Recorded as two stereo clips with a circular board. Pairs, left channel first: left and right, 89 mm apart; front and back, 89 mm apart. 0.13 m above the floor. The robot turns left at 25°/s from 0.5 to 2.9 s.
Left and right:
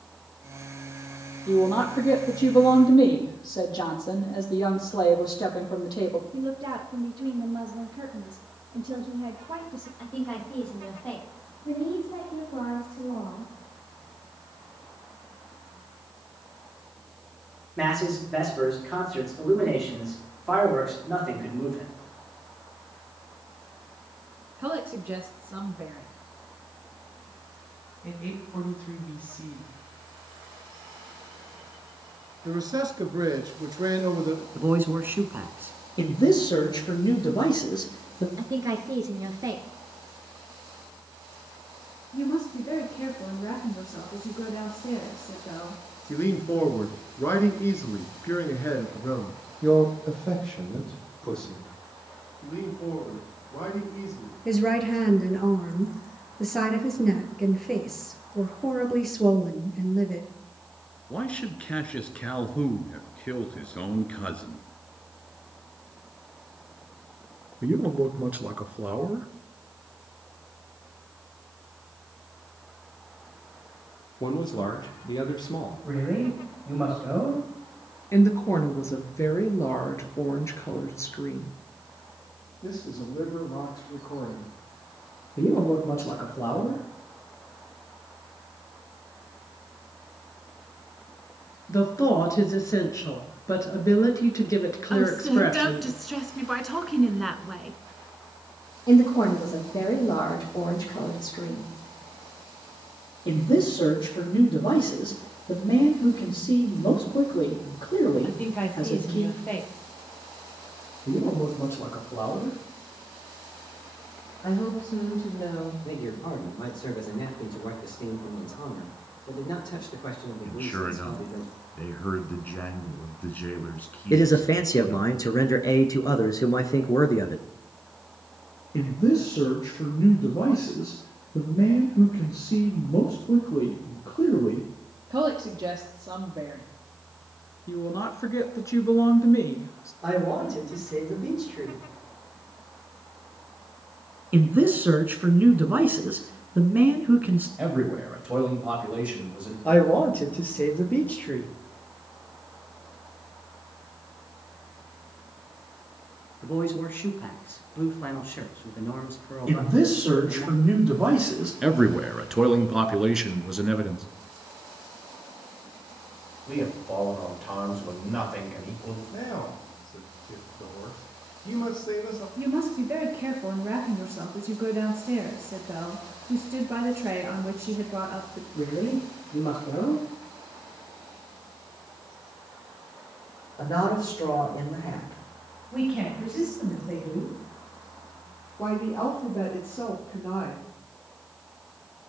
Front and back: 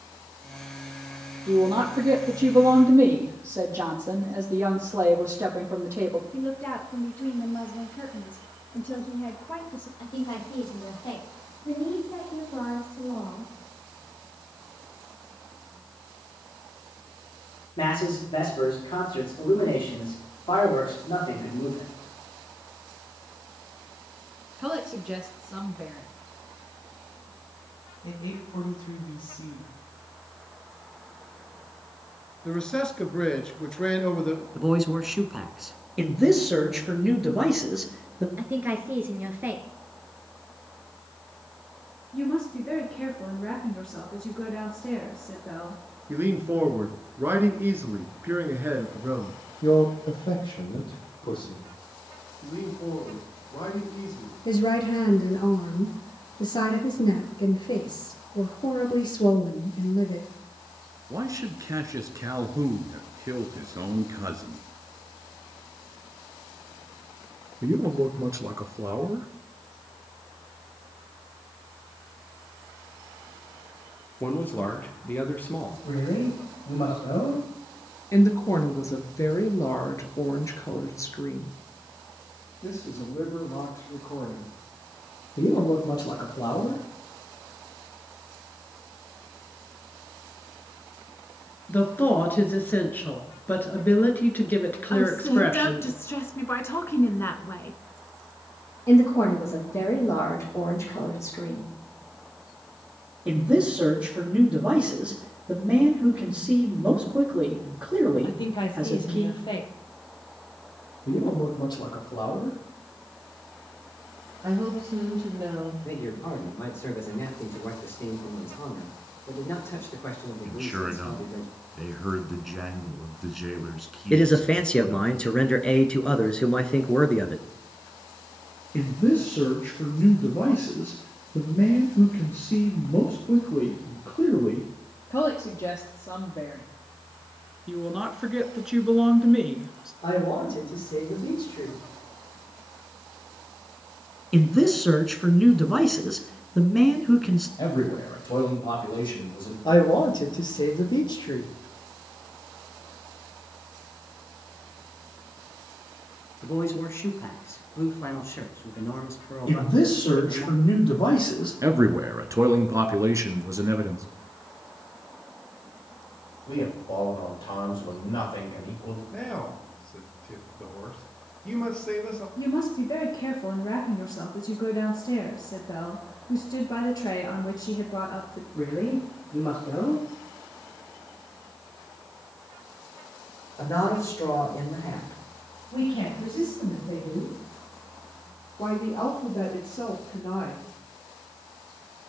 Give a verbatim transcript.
"You will not forget that you belong to me," said Johnson, as the young slave was stepping from the table. He looked out from between the muslin curtains until he had quite the... I think I see it in your face. The need set your guards too long. Masses, vespers, concerts, illuminations, fireworks, nothing could move him. Kullak suggests some bearing. In eight forty-three B C. The Raseska Bridge, which ran over the... The boys wore shoe packs. In this search for new devices, the... I think I see it in your face. You must be very careful in wrapping yourself as you go downstairs, said Belle. He leaned forward, riding easily, peering ahead at the road. Your affectionate pussy. He leaned forward, riding easily. His right hand and arm, the side of his neck and face, were horribly swollen and livid. Why should Cassius Calhoun have killed his own cousin? You don't look much like a flower. One was large, the other small. Really? You must know? In the corner was a very large orange-colored screen. This is a liver-locked recording. You don't look much like a flower. The thought is essential, but ability to give it clear oh, expression... Don't distress me by talking in that way. In the corner was a very large orange-colored screen. In this search for new devices, the man who can see most quickly and clearly I think I has see a key. In face. You don't look much like a flower. I hope soon to know. Beg your pardon, might serve as a napkin to wipe the stain from one's honor, but did not touch the question of the police. Sure enough, they heard the jangle of the jailer's keys. It is a fancy of mine to render aid to others whom I think worthy of it. In this search for new devices, the man who can see most quickly and clearly... Kullak suggests some bearing. You will not forget that you belong to me. I wanted to save the beech tree. In this search for new devices, the man who can... Everywhere, a toiling population was in... I wanted to save the beech tree. The boys wore shoe packs, blue flannel shirts with enormous pearl buttons. In this search for new devices... Everywhere, a toiling population was in evidence. We have fallen on times when nothing can equal... Now, said Kit the horse, you must save us a... You must be very careful in wrapping yourself as you go downstairs, said Belle, who stood by the tray on which she had brought up the... Really? You must know? A knot of straw in the hat. We can't resist them if they do. Why, the alphabet itself connives.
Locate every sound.
1.5 s a woman speaking: 160° left, 4.5 m; by 6.2 s 125° left, 4.5 m
6.3 s a woman speaking: 65° right, 2.5 m
10.0 s a woman speaking: 15° left, 4.5 m
11.7 s a woman speaking: 60° left, 5.5 m
17.8 s a man speaking: straight ahead, 7 m
24.6 s a woman speaking: 115° right, 1.6 m
28.0 s a woman speaking: 15° left, 6.5 m
32.5 s a man speaking: 80° right, 1.5 m
34.5 s a man speaking: 100° right, 1.1 m
36.0 s a man speaking: 95° left, 2.5 m
38.4 s a woman speaking: 120° right, 1.7 m
42.1 s a woman speaking: 75° left, 2.5 m
46.1 s a man speaking: 135° left, 2.0 m
49.6 s a man speaking: 10° left, 5.5 m
52.4 s a man speaking: 35° left, 8 m
54.5 s a woman speaking: 5° left, 2.5 m
61.1 s a man speaking: 160° left, 1.5 m
67.6 s a man speaking: 150° right, 1.4 m
74.2 s a man speaking: 65° left, 2.5 m
75.8 s a man speaking: 5° right, 7 m
78.1 s a woman speaking: 40° left, 2 m
82.6 s a man speaking: 55° left, 7 m
85.4 s a man speaking: 35° left, 3 m
91.7 s a woman speaking: 60° left, 2 m
94.9 s a woman speaking: straight ahead, 1.3 m
98.9 s a woman speaking: 55° left, 7 m
103.2 s a man speaking: 105° left, 5 m
108.2 s a woman speaking: 20° left, 3 m
111.0 s a man speaking: 30° left, 4 m
114.4 s a woman speaking: 130° left, 4 m
115.8 s a man speaking: 60° left, 7 m
120.5 s a man speaking: 95° left, 1.4 m
124.1 s a man speaking: 75° left, 1.4 m
128.7 s a man speaking: 60° left, 2.5 m
135.1 s a woman speaking: 45° right, 2.5 m
137.7 s a woman speaking: 100° left, 1.3 m
140.0 s a man speaking: straight ahead, 6.5 m
144.3 s a man speaking: 85° right, 1.4 m
147.6 s a man speaking: 10° right, 6 m
149.7 s a man speaking: 20° left, 3 m
156.4 s a man speaking: 40° left, 2 m
159.5 s a man speaking: 15° right, 4.5 m
161.6 s a man speaking: 170° right, 1.5 m
166.5 s a man speaking: straight ahead, 8.5 m
169.1 s a man speaking: 75° left, 3.5 m
172.4 s a woman speaking: 35° right, 2.5 m
178.5 s a man speaking: 60° left, 5 m
183.6 s a woman speaking: 50° left, 8 m
185.7 s a woman speaking: 5° right, 7.5 m
188.6 s a woman speaking: 30° left, 4 m